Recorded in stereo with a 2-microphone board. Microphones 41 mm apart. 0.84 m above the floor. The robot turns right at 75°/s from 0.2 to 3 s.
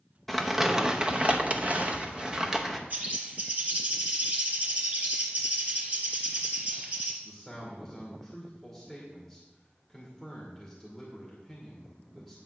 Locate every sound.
0.3 s crumpling: 165° left, 0.9 m; by 2.8 s 5° right, 0.9 m
2.9 s a bird: 45° right (ahead or behind), 2.5 m; by 7.1 s 40° right (ahead or behind), 2.5 m
7.2 s a man speaking: 5° left (ahead or behind), 2 m